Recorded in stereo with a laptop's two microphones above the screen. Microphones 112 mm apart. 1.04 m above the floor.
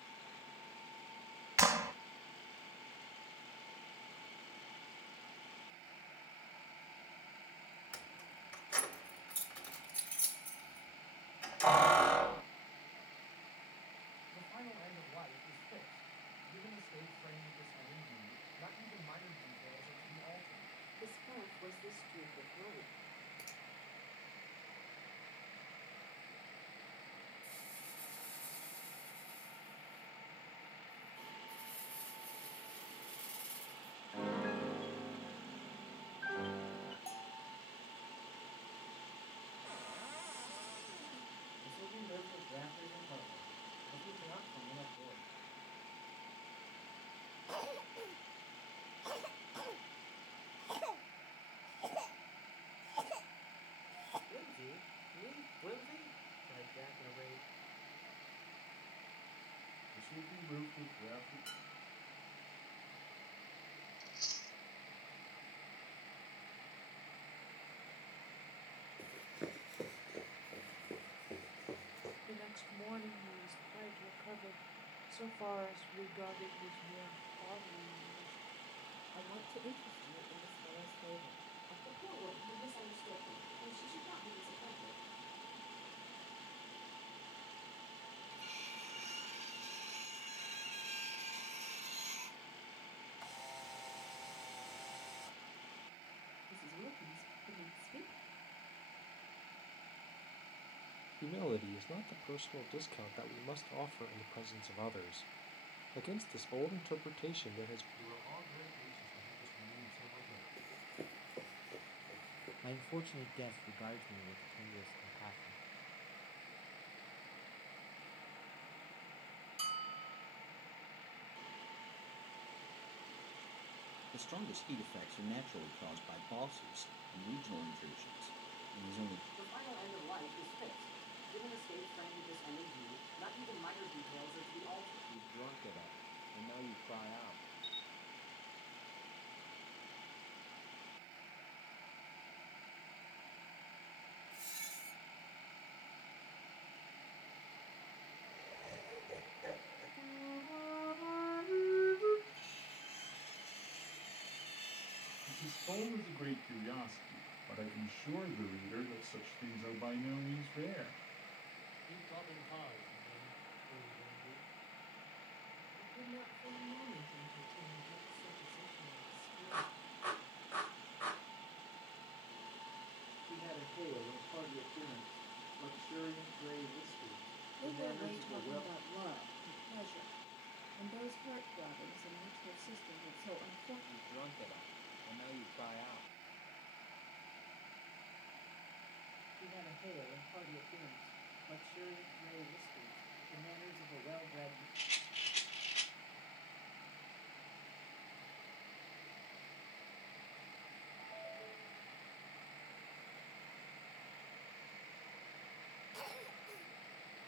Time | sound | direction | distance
1.6 | a clap | 25° right (ahead or behind) | 0.6 m
7.9 | keys jangling | 15° left (ahead or behind) | 3 m
14.3 | a man speaking | 40° left (ahead or behind) | 5 m
21.0 | a woman speaking | 50° right (ahead or behind) | 3.5 m
23.4 | a finger snap | 40° left (ahead or behind) | 2.5 m
27.4 | a rattle | 10° left (ahead or behind) | 2 m
34.1 | a piano | 5° right (ahead or behind) | 1.4 m
37.1 | a bell | 70° left (ahead or behind) | 0.6 m
39.6 | a cupboard door | 20° right (ahead or behind) | 0.7 m
41.6 | a man speaking | 15° left (ahead or behind) | 4 m
47.5 | a cough | 5° right (ahead or behind) | 0.8 m
54.3 | a man speaking | 15° left (ahead or behind) | 3 m
59.9 | a man speaking | 10° left (ahead or behind) | 4 m
61.5 | dishes clattering | 10° left (ahead or behind) | 4 m
64.0 | chewing | 35° left (ahead or behind) | 1.7 m
69.0 | running footsteps | 15° right (ahead or behind) | 1.0 m
72.3 | a woman speaking | 5° right (ahead or behind) | 3 m
79.1 | a woman speaking | 65° right (ahead or behind) | 1.3 m
81.8 | a woman speaking | 25° left (ahead or behind) | 2.5 m
88.3 | cutlery clinking | 85° right | 0.8 m
93.2 | a camera shutter | 5° right (ahead or behind) | 0.9 m
96.5 | a woman speaking | 75° right (ahead or behind) | 2 m
101.2 | a man speaking | 55° left (ahead or behind) | 0.9 m
108.0 | a man speaking | 55° right (ahead or behind) | 4 m
110.6 | running footsteps | 35° right (ahead or behind) | 1.2 m
112.6 | a man speaking | 45° left (ahead or behind) | 0.8 m
119.6 | a bell | 60° right (ahead or behind) | 0.8 m
124.1 | a man speaking | 75° right (ahead or behind) | 1.1 m
129.3 | a man speaking | 40° left (ahead or behind) | 2.5 m
135.1 | a man speaking | 75° left (ahead or behind) | 0.7 m
137.6 | a camera shutter | 55° left (ahead or behind) | 0.9 m
144.3 | a squeak | 45° right (ahead or behind) | 1.1 m
148.3 | laughter | 5° right (ahead or behind) | 3.5 m
150.0 | a flute | 40° left (ahead or behind) | 2.5 m
152.3 | cutlery clinking | 65° left (ahead or behind) | 0.8 m
155.3 | a man speaking | 10° left (ahead or behind) | 4 m
161.9 | a man speaking | 70° left (ahead or behind) | 2.5 m
165.8 | a woman speaking | 45° left (ahead or behind) | 4.5 m
169.5 | a clap | 20° left (ahead or behind) | 4 m
173.3 | a man speaking | 15° left (ahead or behind) | 2.5 m
177.6 | a woman speaking | 75° right (ahead or behind) | 2 m
183.9 | a man speaking | 75° left (ahead or behind) | 1.2 m
189.4 | a man speaking | 20° right (ahead or behind) | 1.7 m
194.8 | a rattle | 75° left (ahead or behind) | 1.9 m
201.0 | a ringtone | 5° left (ahead or behind) | 5 m
205.9 | a cough | centre (ahead or behind) | 1.1 m